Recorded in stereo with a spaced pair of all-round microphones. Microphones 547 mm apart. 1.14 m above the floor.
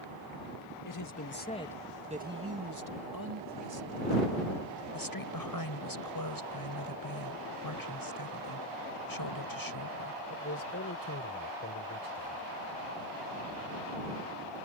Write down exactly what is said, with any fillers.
It has been said that he used unprecedented. The street behind was closed by another band, marching steadily, shoulder to shoulder. It was early kingdom when we reached them.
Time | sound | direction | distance
0.8 | a man speaking | 35° left (ahead or behind) | ?
4.9 | a woman speaking | 40° left (ahead or behind) | ?
10.3 | a man speaking | 25° left (ahead or behind) | ?